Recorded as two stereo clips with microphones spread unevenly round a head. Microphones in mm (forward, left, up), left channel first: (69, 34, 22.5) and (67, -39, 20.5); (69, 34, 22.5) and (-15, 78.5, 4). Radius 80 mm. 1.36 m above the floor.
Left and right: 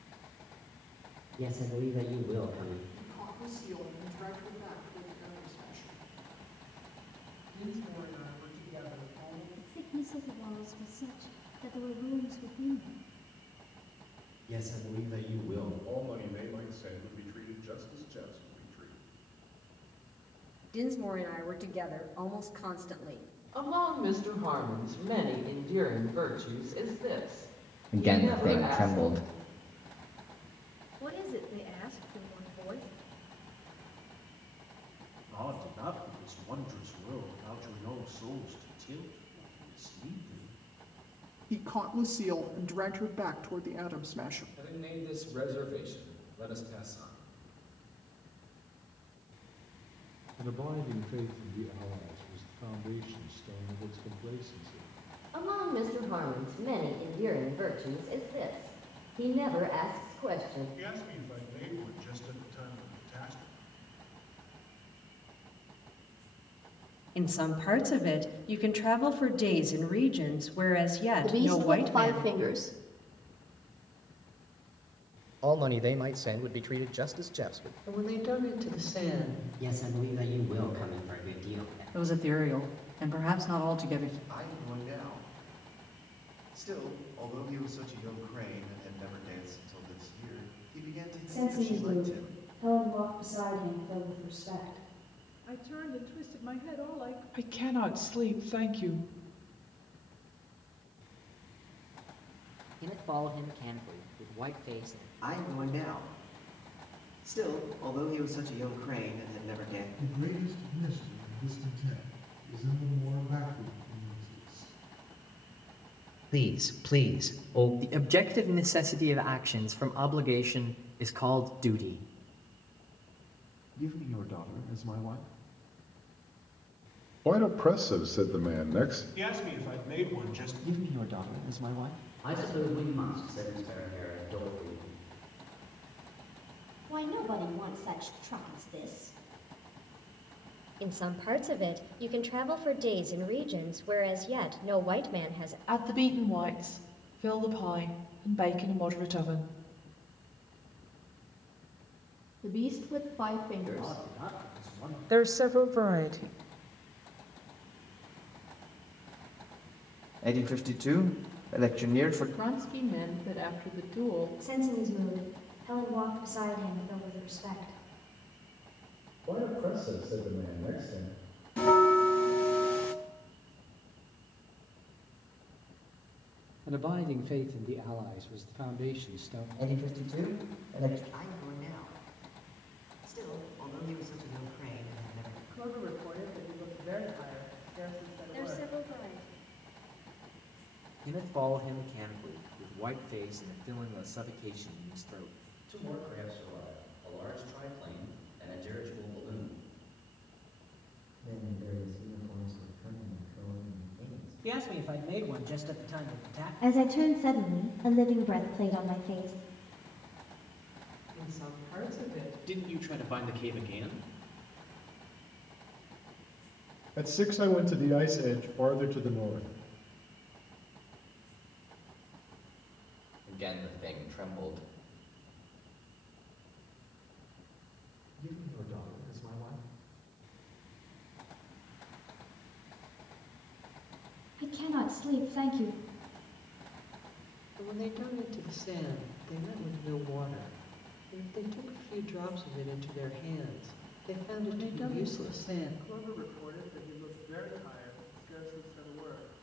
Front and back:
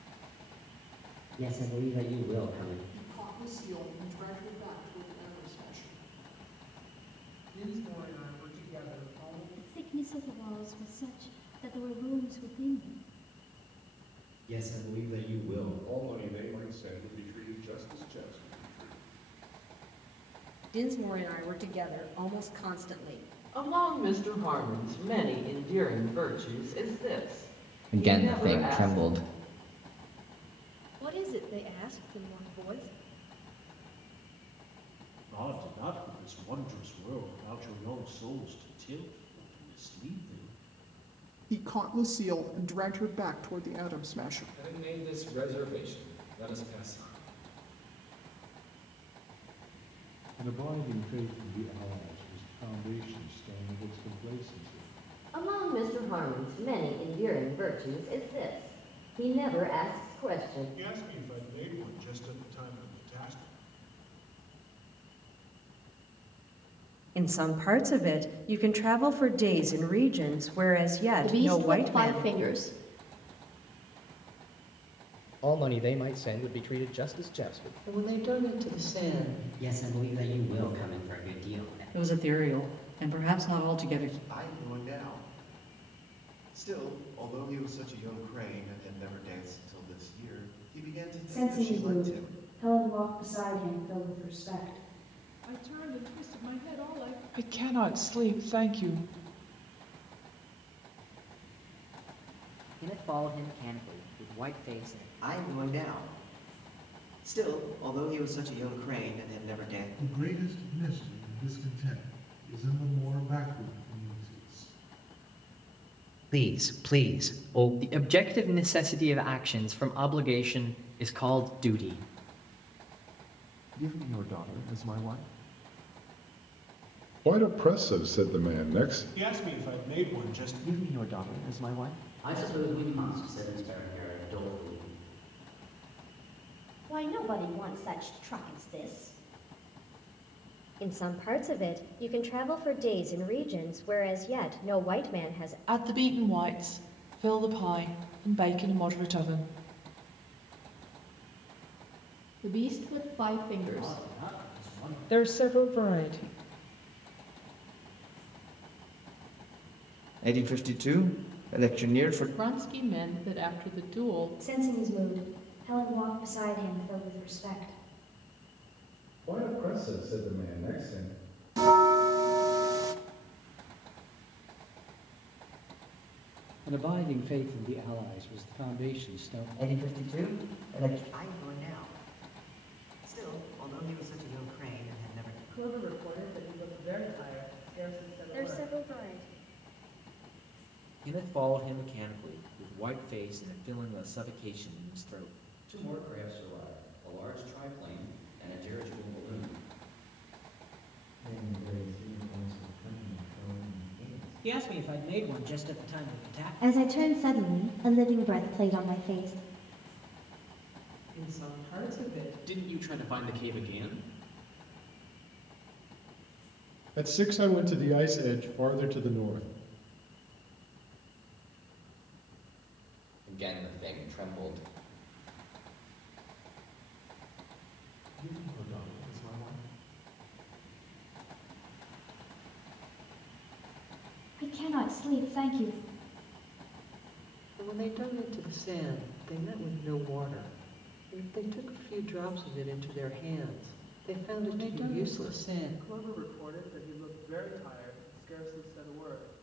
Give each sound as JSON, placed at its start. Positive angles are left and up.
{"t": 1.4, "sound": "a man speaking", "azimuth_deg": -150, "distance_m": 1.6}
{"t": 2.9, "sound": "a woman speaking", "azimuth_deg": 140, "distance_m": 6.5}
{"t": 7.5, "sound": "a woman speaking", "azimuth_deg": -145, "distance_m": 6.5}
{"t": 9.6, "sound": "a woman speaking", "azimuth_deg": 45, "distance_m": 1.9}
{"t": 14.5, "sound": "a man speaking", "azimuth_deg": 175, "distance_m": 4.0}
{"t": 15.8, "sound": "a man speaking", "azimuth_deg": 160, "distance_m": 8.0}
{"t": 20.7, "sound": "a woman speaking", "azimuth_deg": 175, "distance_m": 1.5}
{"t": 23.5, "sound": "a woman speaking", "azimuth_deg": -150, "distance_m": 4.0}
{"t": 27.9, "sound": "a man speaking", "azimuth_deg": 155, "distance_m": 0.7}
{"t": 31.0, "sound": "a woman speaking", "azimuth_deg": 125, "distance_m": 1.8}
{"t": 35.3, "sound": "a man speaking", "azimuth_deg": -165, "distance_m": 1.7}
{"t": 41.5, "sound": "a woman speaking", "azimuth_deg": -160, "distance_m": 0.7}
{"t": 44.6, "sound": "a man speaking", "azimuth_deg": 180, "distance_m": 4.5}
{"t": 50.4, "sound": "a man speaking", "azimuth_deg": -145, "distance_m": 1.3}
{"t": 55.3, "sound": "a woman speaking", "azimuth_deg": -130, "distance_m": 1.5}
{"t": 60.8, "sound": "a man speaking", "azimuth_deg": 120, "distance_m": 7.5}
{"t": 67.2, "sound": "a woman speaking", "azimuth_deg": 90, "distance_m": 1.6}
{"t": 71.2, "sound": "a woman speaking", "azimuth_deg": -155, "distance_m": 1.2}
{"t": 75.4, "sound": "a man speaking", "azimuth_deg": -80, "distance_m": 0.6}
{"t": 77.9, "sound": "a woman speaking", "azimuth_deg": 120, "distance_m": 5.0}
{"t": 79.6, "sound": "a man speaking", "azimuth_deg": -170, "distance_m": 4.0}
{"t": 81.9, "sound": "a woman speaking", "azimuth_deg": 180, "distance_m": 1.4}
{"t": 84.3, "sound": "a man speaking", "azimuth_deg": 180, "distance_m": 5.0}
{"t": 91.3, "sound": "a woman speaking", "azimuth_deg": -125, "distance_m": 6.0}
{"t": 95.5, "sound": "a woman speaking", "azimuth_deg": 135, "distance_m": 3.5}
{"t": 97.3, "sound": "a woman speaking", "azimuth_deg": 115, "distance_m": 1.3}
{"t": 102.8, "sound": "a man speaking", "azimuth_deg": -135, "distance_m": 0.8}
{"t": 105.2, "sound": "a man speaking", "azimuth_deg": 150, "distance_m": 4.0}
{"t": 110.0, "sound": "a man speaking", "azimuth_deg": -135, "distance_m": 7.5}
{"t": 116.3, "sound": "a man speaking", "azimuth_deg": 60, "distance_m": 1.5}
{"t": 117.8, "sound": "a man speaking", "azimuth_deg": -135, "distance_m": 0.7}
{"t": 123.8, "sound": "a man speaking", "azimuth_deg": 100, "distance_m": 1.1}
{"t": 127.2, "sound": "a man speaking", "azimuth_deg": 180, "distance_m": 0.8}
{"t": 129.2, "sound": "a man speaking", "azimuth_deg": 130, "distance_m": 6.5}
{"t": 130.6, "sound": "a man speaking", "azimuth_deg": -110, "distance_m": 1.1}
{"t": 132.2, "sound": "a man speaking", "azimuth_deg": 135, "distance_m": 5.5}
{"t": 136.9, "sound": "a woman speaking", "azimuth_deg": -130, "distance_m": 2.5}
{"t": 140.8, "sound": "a woman speaking", "azimuth_deg": -100, "distance_m": 0.7}
{"t": 145.7, "sound": "a woman speaking", "azimuth_deg": 130, "distance_m": 1.5}
{"t": 152.4, "sound": "a woman speaking", "azimuth_deg": 165, "distance_m": 1.1}
{"t": 153.7, "sound": "a man speaking", "azimuth_deg": 175, "distance_m": 2.5}
{"t": 155.1, "sound": "a woman speaking", "azimuth_deg": -55, "distance_m": 0.6}
{"t": 160.2, "sound": "a man speaking", "azimuth_deg": 180, "distance_m": 1.0}
{"t": 162.4, "sound": "a woman speaking", "azimuth_deg": 145, "distance_m": 1.2}
{"t": 164.4, "sound": "a woman speaking", "azimuth_deg": -165, "distance_m": 4.5}
{"t": 169.3, "sound": "a man speaking", "azimuth_deg": -155, "distance_m": 4.5}
{"t": 171.6, "sound": "a bell", "azimuth_deg": 160, "distance_m": 0.6}
{"t": 176.7, "sound": "a man speaking", "azimuth_deg": -145, "distance_m": 0.9}
{"t": 179.6, "sound": "a man speaking", "azimuth_deg": -125, "distance_m": 7.5}
{"t": 181.1, "sound": "a man speaking", "azimuth_deg": 85, "distance_m": 4.0}
{"t": 185.5, "sound": "a woman speaking", "azimuth_deg": -170, "distance_m": 1.9}
{"t": 188.3, "sound": "a woman speaking", "azimuth_deg": 85, "distance_m": 2.5}
{"t": 191.1, "sound": "a man speaking", "azimuth_deg": -155, "distance_m": 1.1}
{"t": 195.7, "sound": "a man speaking", "azimuth_deg": -175, "distance_m": 8.0}
{"t": 201.2, "sound": "a man speaking", "azimuth_deg": -160, "distance_m": 5.5}
{"t": 204.4, "sound": "a man speaking", "azimuth_deg": -165, "distance_m": 1.8}
{"t": 206.6, "sound": "a woman speaking", "azimuth_deg": 125, "distance_m": 1.4}
{"t": 211.1, "sound": "a woman speaking", "azimuth_deg": 165, "distance_m": 8.5}
{"t": 212.5, "sound": "a man speaking", "azimuth_deg": 115, "distance_m": 4.0}
{"t": 217.0, "sound": "a man speaking", "azimuth_deg": 155, "distance_m": 1.7}
{"t": 223.3, "sound": "a man speaking", "azimuth_deg": 130, "distance_m": 5.5}
{"t": 228.2, "sound": "a man speaking", "azimuth_deg": -160, "distance_m": 7.5}
{"t": 234.4, "sound": "a woman speaking", "azimuth_deg": -125, "distance_m": 2.5}
{"t": 237.6, "sound": "a woman speaking", "azimuth_deg": 80, "distance_m": 3.0}
{"t": 244.4, "sound": "a woman speaking", "azimuth_deg": 125, "distance_m": 2.0}
{"t": 245.8, "sound": "a woman speaking", "azimuth_deg": 90, "distance_m": 3.0}